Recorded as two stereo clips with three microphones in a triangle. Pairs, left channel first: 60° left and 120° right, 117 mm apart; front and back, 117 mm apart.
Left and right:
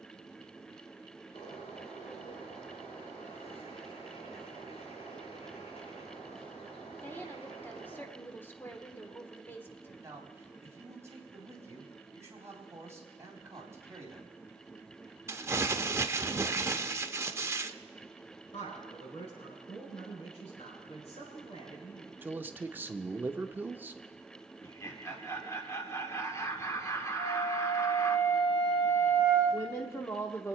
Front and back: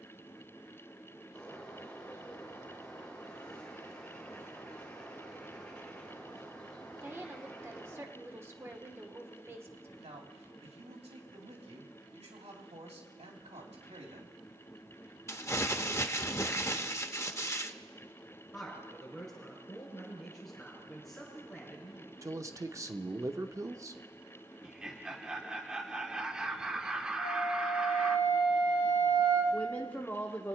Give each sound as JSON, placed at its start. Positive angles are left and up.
{"t": 1.3, "sound": "a bird", "azimuth_deg": 80, "distance_m": 6.5}
{"t": 7.0, "sound": "a woman speaking", "azimuth_deg": 125, "distance_m": 1.5}
{"t": 10.0, "sound": "a man speaking", "azimuth_deg": 175, "distance_m": 3.0}
{"t": 15.3, "sound": "crumpling", "azimuth_deg": -60, "distance_m": 0.6}
{"t": 18.5, "sound": "a man speaking", "azimuth_deg": 90, "distance_m": 7.0}
{"t": 22.2, "sound": "a man speaking", "azimuth_deg": -170, "distance_m": 0.7}
{"t": 24.6, "sound": "laughter", "azimuth_deg": 105, "distance_m": 1.3}
{"t": 27.2, "sound": "a flute", "azimuth_deg": 140, "distance_m": 9.0}
{"t": 29.5, "sound": "a woman speaking", "azimuth_deg": 55, "distance_m": 0.9}